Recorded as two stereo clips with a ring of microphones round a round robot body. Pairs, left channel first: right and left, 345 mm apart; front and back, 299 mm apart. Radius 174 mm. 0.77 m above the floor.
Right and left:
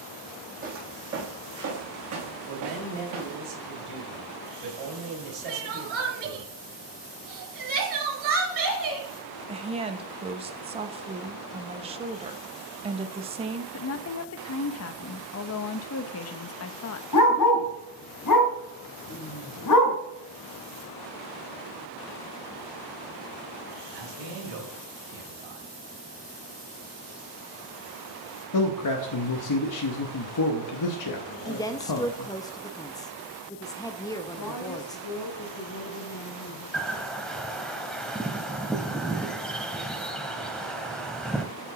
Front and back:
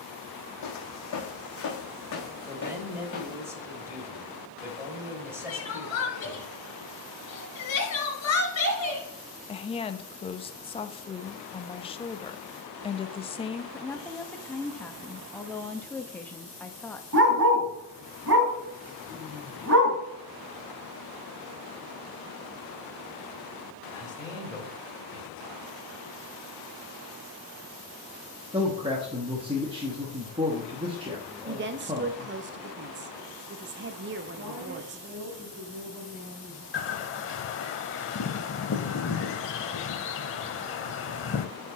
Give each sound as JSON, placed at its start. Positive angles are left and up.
{"t": 0.6, "sound": "footsteps", "azimuth_deg": 25, "distance_m": 2.0}
{"t": 2.5, "sound": "a man speaking", "azimuth_deg": 100, "distance_m": 3.5}
{"t": 5.5, "sound": "crying", "azimuth_deg": 40, "distance_m": 3.5}
{"t": 9.5, "sound": "a woman speaking", "azimuth_deg": 45, "distance_m": 0.6}
{"t": 13.7, "sound": "a woman speaking", "azimuth_deg": -80, "distance_m": 0.6}
{"t": 17.1, "sound": "a dog barking", "azimuth_deg": -130, "distance_m": 3.0}
{"t": 23.9, "sound": "a man speaking", "azimuth_deg": 85, "distance_m": 3.5}
{"t": 28.5, "sound": "a man speaking", "azimuth_deg": -110, "distance_m": 0.9}
{"t": 31.5, "sound": "a woman speaking", "azimuth_deg": -165, "distance_m": 0.6}
{"t": 34.4, "sound": "a woman speaking", "azimuth_deg": -125, "distance_m": 3.0}
{"t": 36.7, "sound": "a bird", "azimuth_deg": -5, "distance_m": 0.6}